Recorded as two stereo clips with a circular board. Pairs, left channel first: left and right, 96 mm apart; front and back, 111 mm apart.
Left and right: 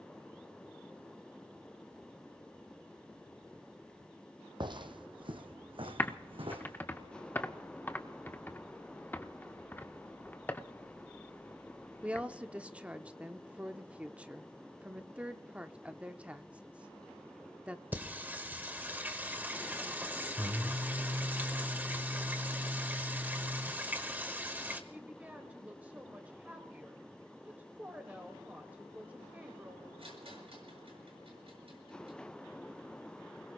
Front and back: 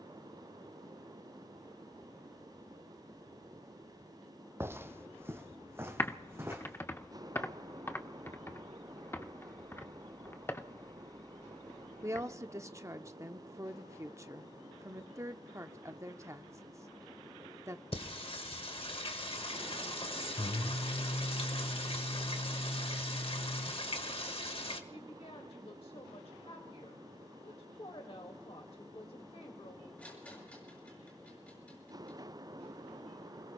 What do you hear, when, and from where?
4.6 s footsteps: 115° right, 1.0 m; by 6.8 s 110° right, 2 m
6.0 s typing on a keyboard: 40° left, 1.0 m
12.0 s a woman speaking: 150° right, 0.8 m
17.9 s singing: 20° right, 1.6 m
24.9 s a woman speaking: 20° right, 1.9 m
30.0 s a rattle: 80° right, 6 m